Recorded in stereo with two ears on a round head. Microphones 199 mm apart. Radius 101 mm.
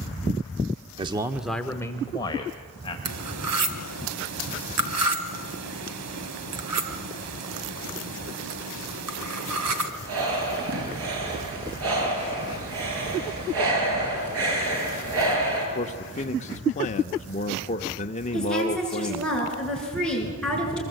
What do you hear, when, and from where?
1.0 s a man speaking: 25° right (ahead or behind), 0.9 m; by 3.0 s 20° left (ahead or behind), 3 m
3.0 s cutlery clinking: 75° right (ahead or behind), 1.6 m
10.0 s breathing: 70° right (ahead or behind), 6 m
15.8 s a man speaking: 30° left (ahead or behind), 0.8 m
18.3 s a woman speaking: 5° left (ahead or behind), 6.5 m